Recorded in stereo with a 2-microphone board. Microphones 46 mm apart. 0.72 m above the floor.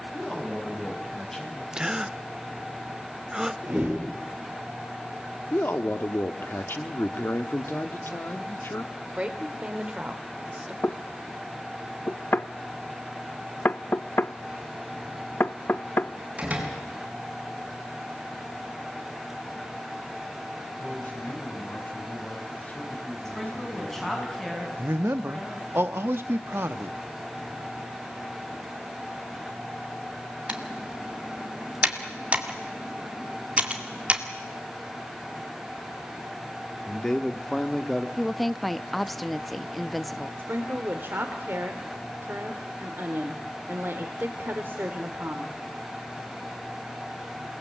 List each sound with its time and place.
0.1 s a man speaking: 15° left (ahead or behind), 5.5 m; by 1.6 s 10° left (ahead or behind), 3.5 m
1.7 s a gasp: 15° right (ahead or behind), 0.5 m
3.6 s a whoosh: 30° right (ahead or behind), 6.5 m
5.5 s a man speaking: 50° left (ahead or behind), 1.7 m
9.2 s a woman speaking: 20° right (ahead or behind), 3 m
10.8 s knocking: 45° left (ahead or behind), 0.7 m
16.4 s a door slam: 25° right (ahead or behind), 6 m
20.8 s a man speaking: 35° left (ahead or behind), 6 m
23.2 s a woman speaking: 10° left (ahead or behind), 7 m
24.8 s a man speaking: 55° right (ahead or behind), 0.8 m
30.5 s typing on a keyboard: 25° right (ahead or behind), 2 m
36.8 s a man speaking: 10° left (ahead or behind), 1.5 m
38.2 s a woman speaking: 5° left (ahead or behind), 0.5 m
40.4 s a woman speaking: 45° right (ahead or behind), 2 m